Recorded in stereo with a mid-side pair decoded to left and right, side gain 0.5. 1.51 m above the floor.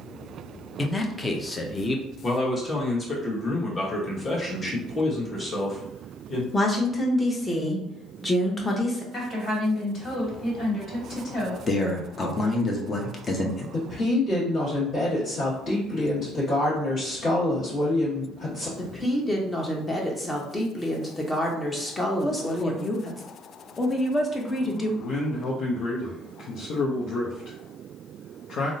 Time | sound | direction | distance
0.8 | a man speaking | 25° left | 0.7 m
2.2 | a man speaking | 30° left | 1.2 m
6.5 | a woman speaking | 20° left | 1.1 m
9.1 | a woman speaking | 50° left | 1.9 m
11.7 | a man speaking | 40° left | 0.9 m
13.7 | a woman speaking | 60° left | 1.6 m
18.8 | a woman speaking | 25° left | 0.9 m
22.2 | a woman speaking | 30° left | 0.7 m
25.0 | a man speaking | 65° left | 0.6 m